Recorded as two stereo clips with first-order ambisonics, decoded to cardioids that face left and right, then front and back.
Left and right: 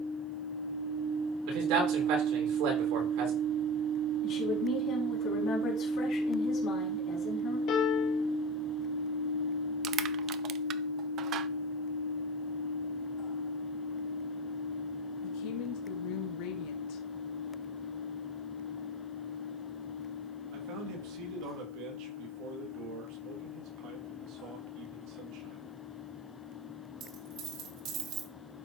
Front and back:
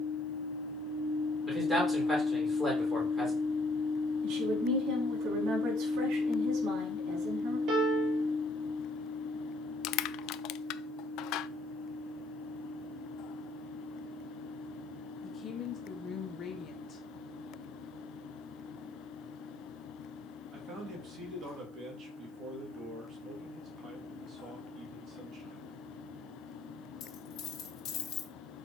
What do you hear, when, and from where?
1.4 s a man speaking: 100° right, 7 m
4.2 s a woman speaking: 140° left, 4.5 m
7.7 s a piano: 135° left, 4 m
9.8 s crushing: 35° right, 0.5 m
15.2 s a woman speaking: 60° left, 1.4 m
20.5 s a man speaking: 125° right, 3.5 m
27.0 s a dropped coin: 50° right, 2 m